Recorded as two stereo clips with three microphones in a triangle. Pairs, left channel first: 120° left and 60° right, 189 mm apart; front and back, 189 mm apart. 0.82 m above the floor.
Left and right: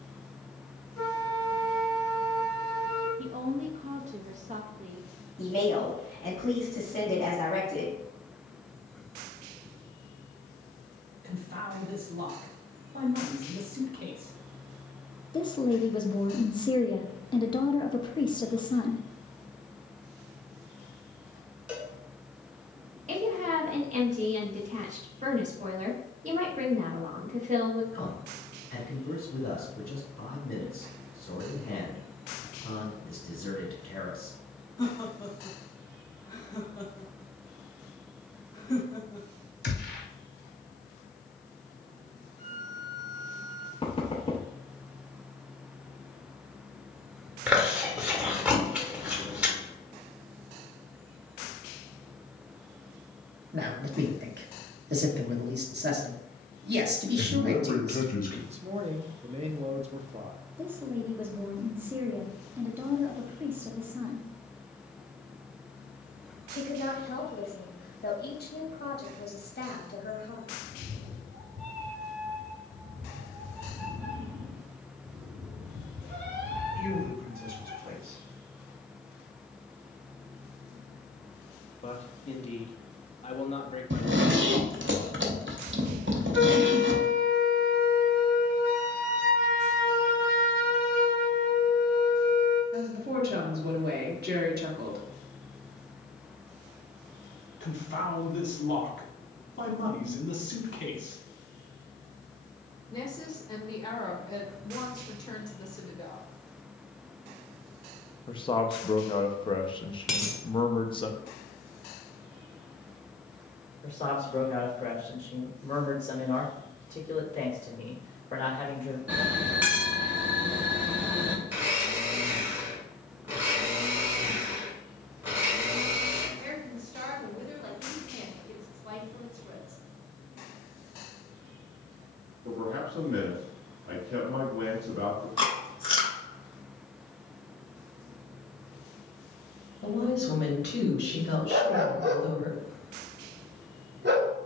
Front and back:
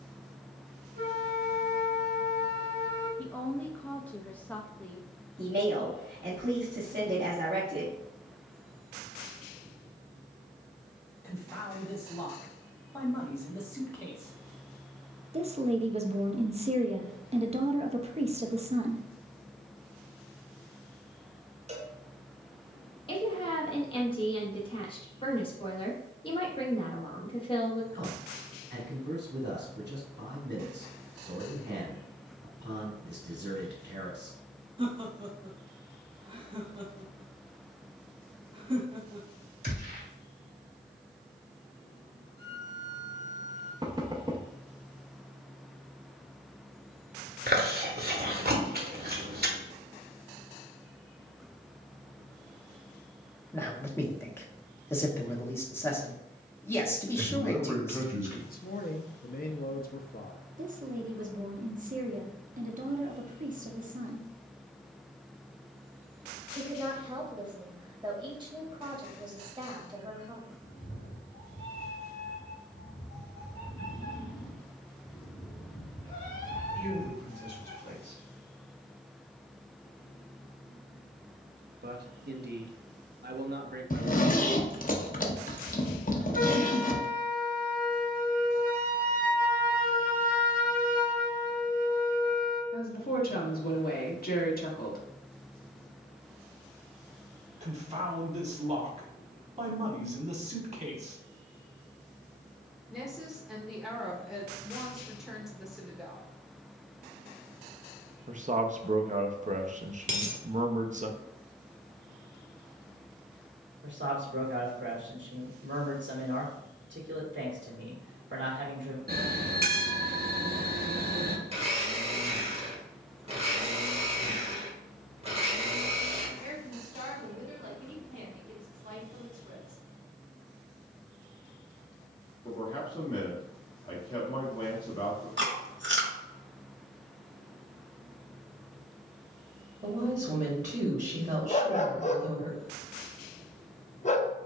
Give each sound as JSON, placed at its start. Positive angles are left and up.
{"t": 1.0, "sound": "a flute", "azimuth_deg": -170, "distance_m": 1.4}
{"t": 3.2, "sound": "a woman speaking", "azimuth_deg": -80, "distance_m": 0.7}
{"t": 5.4, "sound": "a woman speaking", "azimuth_deg": 165, "distance_m": 1.6}
{"t": 11.2, "sound": "a man speaking", "azimuth_deg": -75, "distance_m": 1.5}
{"t": 15.3, "sound": "a woman speaking", "azimuth_deg": 165, "distance_m": 0.5}
{"t": 21.7, "sound": "a cowbell", "azimuth_deg": -140, "distance_m": 0.7}
{"t": 23.1, "sound": "a woman speaking", "azimuth_deg": -50, "distance_m": 1.2}
{"t": 27.9, "sound": "a man speaking", "azimuth_deg": 160, "distance_m": 2.0}
{"t": 34.8, "sound": "laughter", "azimuth_deg": 165, "distance_m": 1.0}
{"t": 39.6, "sound": "a gunshot", "azimuth_deg": 145, "distance_m": 1.8}
{"t": 42.4, "sound": "a violin", "azimuth_deg": 175, "distance_m": 2.0}
{"t": 43.8, "sound": "knocking", "azimuth_deg": 140, "distance_m": 0.5}
{"t": 47.5, "sound": "chewing", "azimuth_deg": -145, "distance_m": 1.0}
{"t": 53.5, "sound": "a man speaking", "azimuth_deg": -80, "distance_m": 1.0}
{"t": 57.1, "sound": "a man speaking", "azimuth_deg": 105, "distance_m": 1.0}
{"t": 58.5, "sound": "a man speaking", "azimuth_deg": -15, "distance_m": 0.6}
{"t": 60.6, "sound": "a woman speaking", "azimuth_deg": -140, "distance_m": 0.8}
{"t": 66.5, "sound": "a woman speaking", "azimuth_deg": 120, "distance_m": 1.1}
{"t": 70.6, "sound": "a cat meowing", "azimuth_deg": -65, "distance_m": 1.7}
{"t": 76.8, "sound": "a man speaking", "azimuth_deg": -25, "distance_m": 2.0}
{"t": 81.8, "sound": "a man speaking", "azimuth_deg": 170, "distance_m": 0.7}
{"t": 83.9, "sound": "a zipper", "azimuth_deg": -50, "distance_m": 0.6}
{"t": 86.3, "sound": "a flute", "azimuth_deg": 145, "distance_m": 2.0}
{"t": 92.7, "sound": "a woman speaking", "azimuth_deg": -35, "distance_m": 1.2}
{"t": 97.6, "sound": "a man speaking", "azimuth_deg": 125, "distance_m": 1.4}
{"t": 102.9, "sound": "a woman speaking", "azimuth_deg": 95, "distance_m": 1.0}
{"t": 108.3, "sound": "a man speaking", "azimuth_deg": 165, "distance_m": 0.5}
{"t": 110.1, "sound": "a dropped coin", "azimuth_deg": -150, "distance_m": 1.0}
{"t": 113.8, "sound": "a man speaking", "azimuth_deg": 170, "distance_m": 1.9}
{"t": 119.1, "sound": "a bell", "azimuth_deg": -140, "distance_m": 0.6}
{"t": 121.5, "sound": "a blender", "azimuth_deg": -135, "distance_m": 1.2}
{"t": 126.4, "sound": "a woman speaking", "azimuth_deg": 135, "distance_m": 2.0}
{"t": 132.4, "sound": "a man speaking", "azimuth_deg": -65, "distance_m": 1.1}
{"t": 135.4, "sound": "chewing", "azimuth_deg": 180, "distance_m": 1.1}
{"t": 139.8, "sound": "a woman speaking", "azimuth_deg": 135, "distance_m": 1.5}
{"t": 141.5, "sound": "a dog barking", "azimuth_deg": -50, "distance_m": 0.5}